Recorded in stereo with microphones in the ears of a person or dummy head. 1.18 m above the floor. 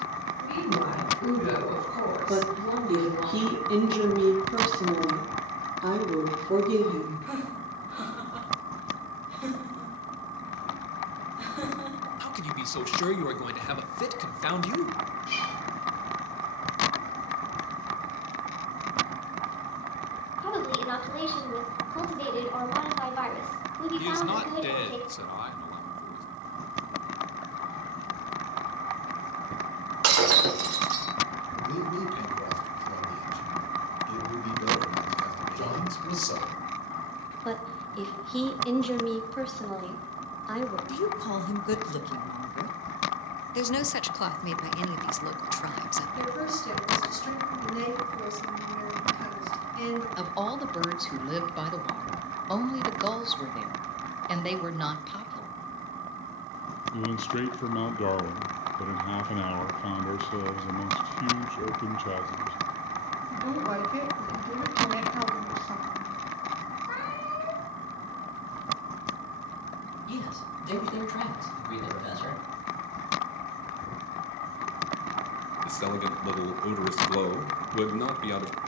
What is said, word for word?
Meanwhile, Udo, of course, But wondered if he injured me personally, I would forgive him. How can you be so sure you are going to have a fit, confound you? Probably inoculation with cultivated or modified virus. Would be he found is not good dead, take... said I in a loud voice. Believe me, Pencroft, replied the engineer, it would be better not to have to John's was so. But if he injured me personally, I would. Do you call him good-looking, Margaret? There's no such cloth made by any of these local tribes. Their first step was to strengthen the naval force on the American coast. And of all the birds who lived by the water, only the gulls were there, and they were not popular. We went straight for Mount Darwin, but in half an hour found ourselves amongst huge open chasms. I don't like it. We can go to Plant Helen or something. Yes, there's their tracks, agreed the professor. This elegant little odorous globe would not be out of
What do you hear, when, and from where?
0.4 s a woman speaking: 85° left, 6 m; by 3.3 s 90° left, 9 m
2.3 s a woman speaking: 30° right (ahead or behind), 3 m
7.3 s laughter: 5° right (ahead or behind), 4.5 m
12.2 s a man speaking: 70° left (ahead or behind), 1.2 m
15.3 s a guitar: 80° left, 7 m
20.4 s a woman speaking: 10° left (ahead or behind), 3 m
24.0 s a man speaking: 75° left (ahead or behind), 1.0 m
30.0 s breaking glass: 80° right, 2.5 m
31.6 s a man speaking: 90° left, 3.5 m
35.6 s a man speaking: 85° left, 5.5 m
37.5 s a woman speaking: centre (ahead or behind), 2.5 m
40.9 s a woman speaking: 75° left (ahead or behind), 1.0 m
43.5 s a woman speaking: 65° left (ahead or behind), 0.6 m
46.2 s a woman speaking: 55° left (ahead or behind), 8 m
50.2 s a woman speaking: centre (ahead or behind), 1.1 m
56.9 s a man speaking: 35° left (ahead or behind), 0.6 m
63.3 s a woman speaking: 15° right (ahead or behind), 2.5 m
66.8 s a cat meowing: 85° left, 9.5 m
70.1 s a man speaking: 80° left, 7 m
75.7 s a man speaking: 50° left (ahead or behind), 1.0 m